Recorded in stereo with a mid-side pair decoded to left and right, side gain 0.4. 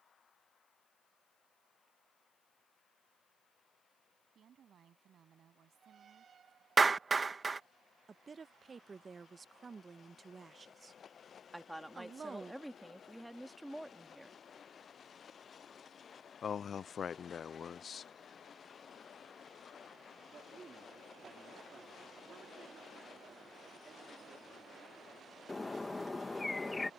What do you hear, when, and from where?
4.3 s a woman speaking: 60° right
6.8 s a clap: 30° right
8.1 s a woman speaking: 35° right
11.5 s a woman speaking: 5° right
16.4 s a man speaking: 55° left
20.3 s a man speaking: 45° right
25.5 s a bird: 20° left